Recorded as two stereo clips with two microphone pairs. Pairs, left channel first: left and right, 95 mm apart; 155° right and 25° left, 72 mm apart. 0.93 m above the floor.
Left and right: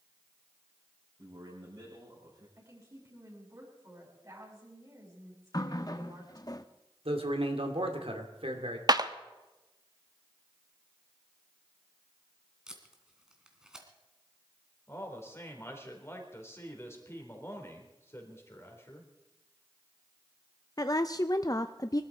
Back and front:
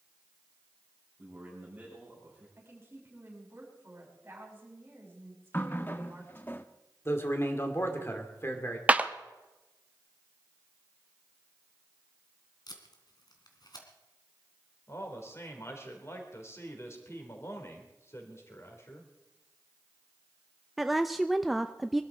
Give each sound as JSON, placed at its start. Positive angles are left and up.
{"t": 1.2, "sound": "a man speaking", "azimuth_deg": -45, "distance_m": 6.0}
{"t": 2.6, "sound": "a woman speaking", "azimuth_deg": -35, "distance_m": 6.5}
{"t": 5.5, "sound": "a running tap", "azimuth_deg": 140, "distance_m": 0.8}
{"t": 7.0, "sound": "a man speaking", "azimuth_deg": -100, "distance_m": 2.5}
{"t": 8.9, "sound": "a clap", "azimuth_deg": -45, "distance_m": 0.8}
{"t": 12.7, "sound": "tape being pulled", "azimuth_deg": -170, "distance_m": 2.5}
{"t": 14.9, "sound": "a man speaking", "azimuth_deg": 155, "distance_m": 3.5}
{"t": 20.8, "sound": "a woman speaking", "azimuth_deg": 110, "distance_m": 0.6}